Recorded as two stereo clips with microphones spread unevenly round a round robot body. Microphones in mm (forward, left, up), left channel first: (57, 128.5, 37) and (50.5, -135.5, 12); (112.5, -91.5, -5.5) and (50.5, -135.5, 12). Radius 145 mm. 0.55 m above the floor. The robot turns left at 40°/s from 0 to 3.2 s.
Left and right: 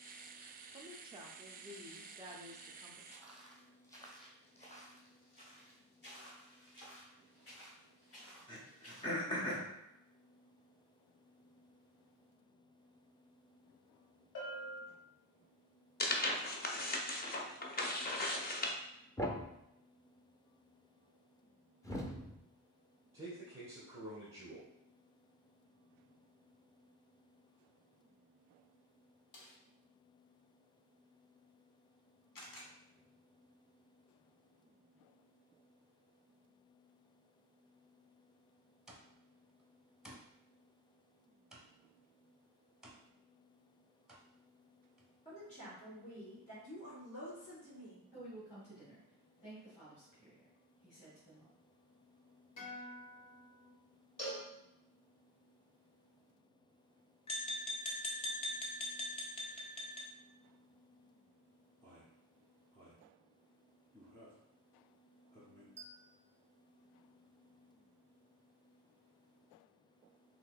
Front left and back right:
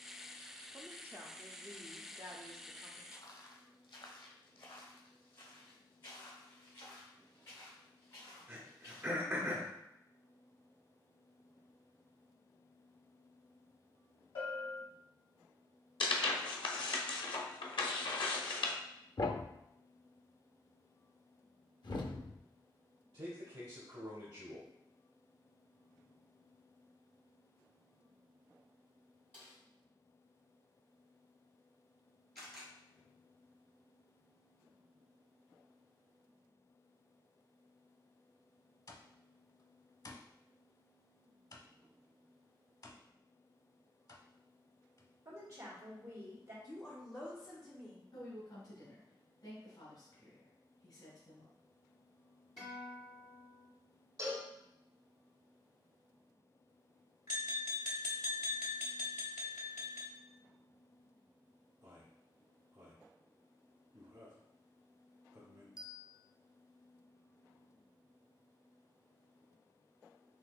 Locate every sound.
0.7 s a woman speaking: 65° right, 0.7 m; by 3.0 s 155° right, 0.7 m
3.1 s footsteps: 5° right, 1.0 m; by 9.1 s 55° left, 3.5 m
8.5 s throat clearing: 150° left, 0.9 m
14.3 s a bell: 55° left, 2 m
16.0 s tearing paper: 30° left, 0.7 m
19.2 s a thud: 10° left, 0.5 m
23.1 s a man speaking: 170° right, 1.5 m
29.3 s a snare drum: 110° left, 1.0 m
32.4 s a camera shutter: 90° left, 1.3 m
38.9 s an alarm clock: 5° right, 1.0 m
45.2 s a woman speaking: 155° left, 1.8 m
46.6 s a woman speaking: 75° left, 1.6 m
48.1 s a woman speaking: 20° left, 2.5 m
52.6 s a guitar: 85° left, 2 m
54.2 s a cowbell: 150° left, 2.5 m
57.3 s tapping: 160° left, 0.5 m
61.8 s a man speaking: 170° left, 0.9 m
65.8 s a bell: 40° right, 0.6 m